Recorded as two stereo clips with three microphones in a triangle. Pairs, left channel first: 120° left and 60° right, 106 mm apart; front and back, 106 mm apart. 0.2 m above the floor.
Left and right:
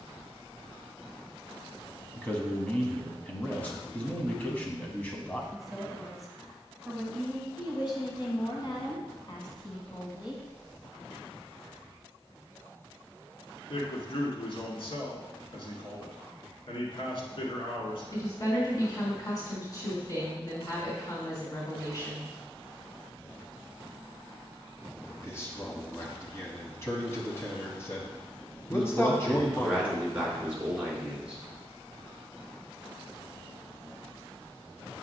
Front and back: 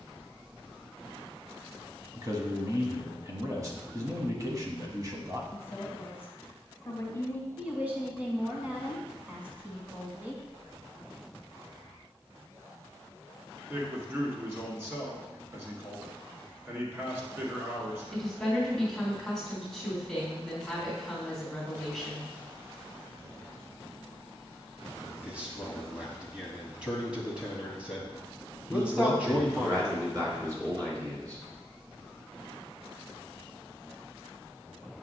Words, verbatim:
Because we remain here and rest is no indication that we shall die. So it is. For when you, do you wish anything more, madam? Asked he boldly. Dick withdrew to his own cell, as he called it, and he passed bitter hours. It is better to become accustomed to a thing than have it come as a revelation. His brother laughed again, and turning to the tanner, he said, "We'll stop John gradually back to his old ideas."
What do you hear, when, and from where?
2.1 s a man speaking: straight behind, 1.1 m
5.5 s a woman speaking: 25° left, 1.4 m
7.6 s a woman speaking: 110° left, 1.5 m
13.7 s a man speaking: 115° left, 1.9 m
18.1 s a woman speaking: 90° left, 2 m
25.1 s a man speaking: 115° left, 1.0 m
28.7 s a man speaking: 135° right, 2.5 m